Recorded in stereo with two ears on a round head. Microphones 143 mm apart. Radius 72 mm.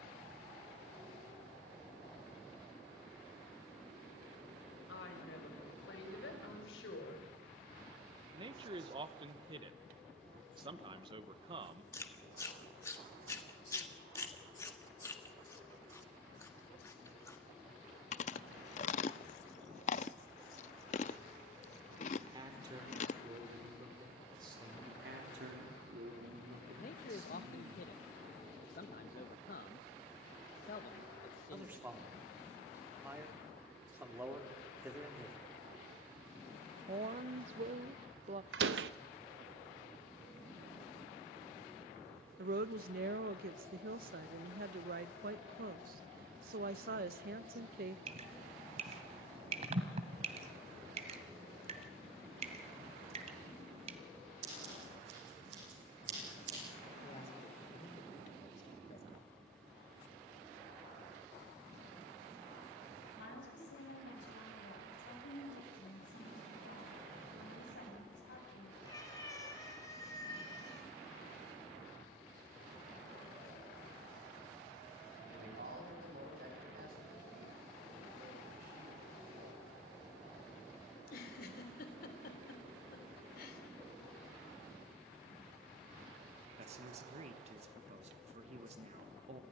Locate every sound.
4.9 s a woman speaking: 80° left, 5 m
8.3 s a man speaking: 30° right (ahead or behind), 1.0 m
11.9 s chewing: 20° left (ahead or behind), 1.8 m
18.1 s chewing: 45° left (ahead or behind), 0.6 m
22.3 s a man speaking: 25° right (ahead or behind), 3.5 m
25.0 s a man speaking: 65° right (ahead or behind), 3.5 m
26.8 s a man speaking: 55° left (ahead or behind), 0.7 m
31.5 s a man speaking: 15° right (ahead or behind), 3 m
36.9 s a woman speaking: 40° right (ahead or behind), 0.5 m
38.5 s a door slam: 80° right, 0.9 m
42.4 s a woman speaking: 60° right (ahead or behind), 0.8 m
48.1 s dripping: 40° right (ahead or behind), 2 m
54.4 s scissors: 80° right, 8.5 m
57.0 s a man speaking: 40° left (ahead or behind), 4.5 m
63.1 s a woman speaking: 80° left, 8 m
68.8 s a cat meowing: 25° left (ahead or behind), 2.5 m
75.2 s a man speaking: 60° right (ahead or behind), 6.5 m
81.0 s a giggle: 65° left (ahead or behind), 2.5 m
86.6 s a man speaking: 40° right (ahead or behind), 1.2 m